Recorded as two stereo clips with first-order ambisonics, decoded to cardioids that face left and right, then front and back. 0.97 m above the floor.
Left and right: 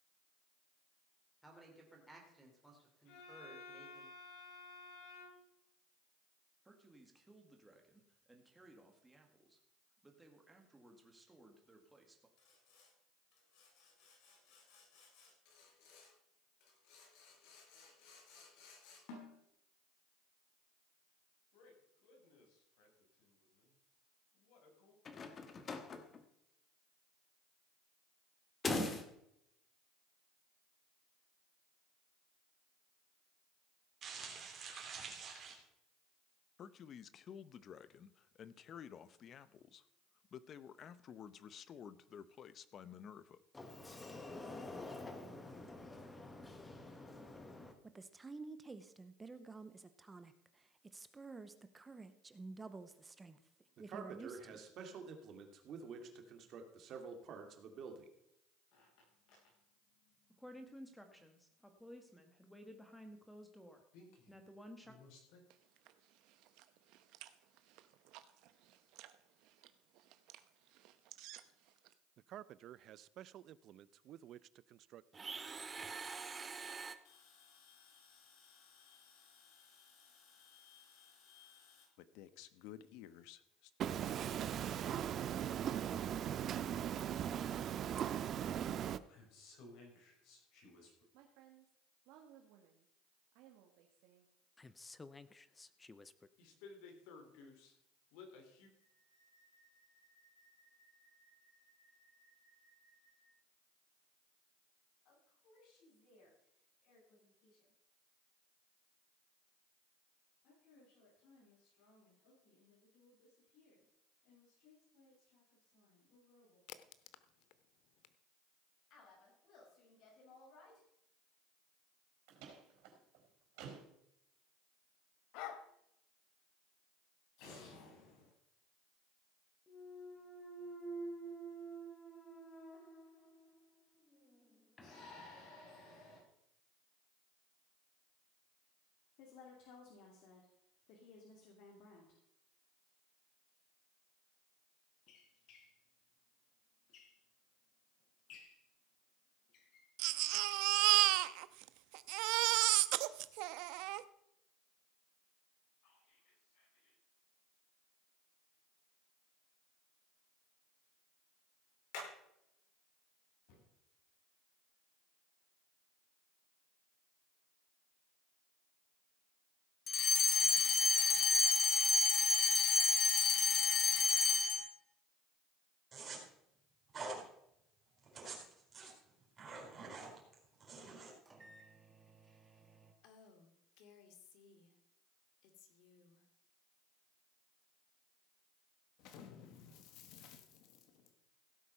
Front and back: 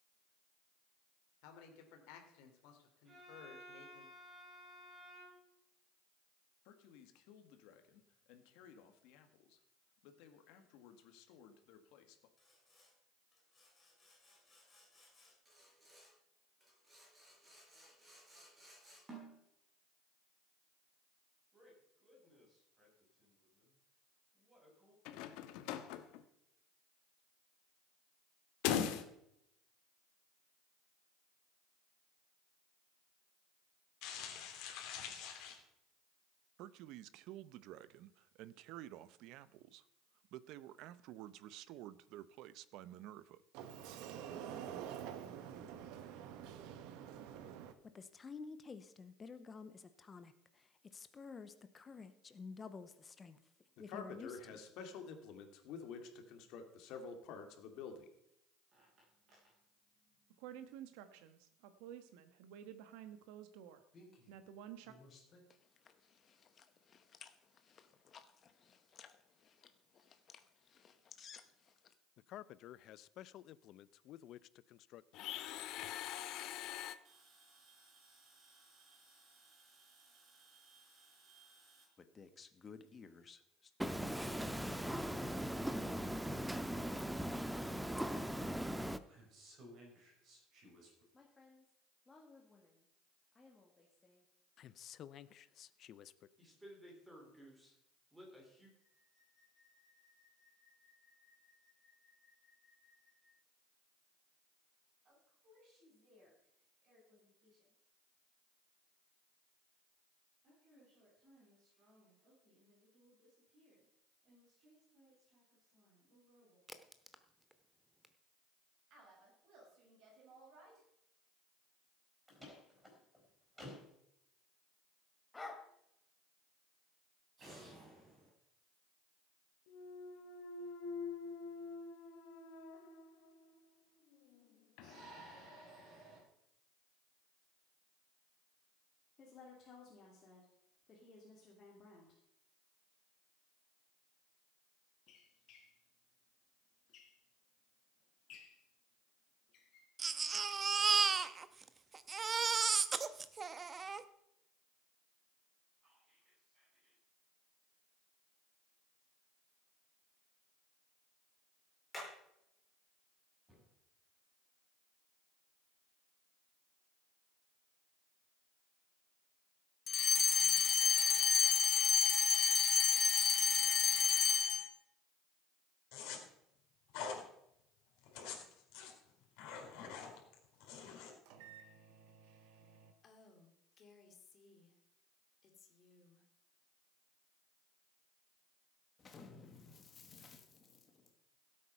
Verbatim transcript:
How many different accidents must have concurred to make him... Hercules killed the dragon and carried off the apples, but they were afterwards restored to their place. But great goodness, cried the Tin Woodman. What a gold... Hercules killed the dragon and carried off the apples, but they were afterwards restored to their place by Minerva. With this tiny taste of bitter gum is a tonic. It spurs the courage and doubles the strength. The carpenter has special implements with which to construct the several parts of a building. According to instructions, a policeman had waited behind the closed door, Pinky, and at the one shut... The carpenter has special implements with which to construct... With Dick's good ears... I am so anxious, she whispered. My friends, long live women. I am old, they say. I am so anxious, she whispered. He spitted a third goose, lit a huge... She's there. Eric was impatient. After a short time, the strong and healthy individual disappeared and was traced by its track of slime over a wall. However, we'll soon get him all right. His letter tells me, I said, that he is Mister Van Brandt. It's you.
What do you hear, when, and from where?
1.4 s a man speaking: straight ahead, 2.5 m
3.0 s a violin: 110° left, 5.5 m
6.7 s a man speaking: 10° right, 2.0 m
12.4 s sawing: 75° left, 7 m
15.4 s sawing: 105° left, 5 m
19.1 s a snare drum: 105° left, 5 m
21.5 s a man speaking: 100° left, 7 m
25.1 s a rattle: 25° left, 1.1 m
28.6 s a door slam: 15° left, 1.5 m
34.0 s crumpling: 30° right, 3 m
36.6 s a man speaking: 150° left, 0.6 m
43.5 s a sliding door: 170° left, 1.2 m
47.8 s a woman speaking: 35° right, 0.8 m
53.8 s a man speaking: 35° right, 2.5 m
58.7 s a squeak: 125° left, 8.5 m
60.3 s a woman speaking: 175° left, 1.1 m
63.9 s a man speaking: 70° left, 4.5 m
65.5 s chewing: 60° right, 0.9 m
72.2 s a man speaking: 45° right, 0.5 m
75.1 s a blender: 20° right, 0.8 m
77.0 s a bell: 120° left, 4 m
82.0 s a man speaking: 70° left, 1.0 m
83.8 s hammering: 95° right, 0.5 m
89.1 s a man speaking: 125° left, 6 m
91.1 s a woman speaking: 75° right, 1.8 m
94.6 s a man speaking: 20° left, 0.5 m
96.4 s a man speaking: 95° left, 3.5 m
98.8 s a flute: 75° left, 7 m
105.0 s a woman speaking: 125° left, 10 m
110.4 s a woman speaking: 130° left, 9 m
116.7 s a crack: 95° left, 0.9 m
118.9 s a woman speaking: 135° left, 7 m
122.3 s a door slam: 90° right, 4 m
125.3 s a dog barking: 80° left, 1.5 m
127.4 s an explosion: 110° left, 5.5 m
129.7 s a clunk: 15° left, 1.6 m
134.8 s a shout: 130° left, 7 m
139.2 s a woman speaking: 65° left, 3 m
145.1 s a squeak: 50° left, 3 m
150.0 s a baby crying: 110° right, 0.6 m
155.8 s whispering: 115° left, 9.5 m
161.9 s hammering: 85° left, 9.5 m
163.5 s a cupboard door: 100° left, 7 m
169.9 s a fire alarm: 45° left, 1.3 m
175.9 s a zipper: 20° right, 4 m
181.2 s a microwave: 165° right, 1.7 m
183.0 s a woman speaking: 65° left, 2.5 m
189.0 s an explosion: 65° left, 1.7 m